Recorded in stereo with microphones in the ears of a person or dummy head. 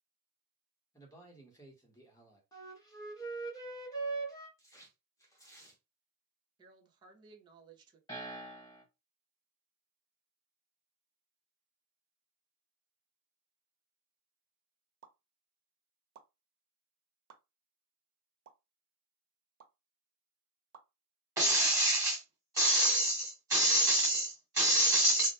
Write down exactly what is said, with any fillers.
an abiding faith in the ally. Harold hardly acknowledged to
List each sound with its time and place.
0.9 s a man speaking: 20° left (ahead or behind), 1.0 m
2.5 s a flute: 20° left (ahead or behind), 0.8 m
4.6 s tearing paper: 15° left (ahead or behind), 0.6 m
6.6 s a woman speaking: 25° right (ahead or behind), 0.7 m
8.1 s a piano: 20° left (ahead or behind), 1.4 m
15.0 s a pop: 80° right, 0.6 m
21.4 s breaking glass: 15° right (ahead or behind), 0.8 m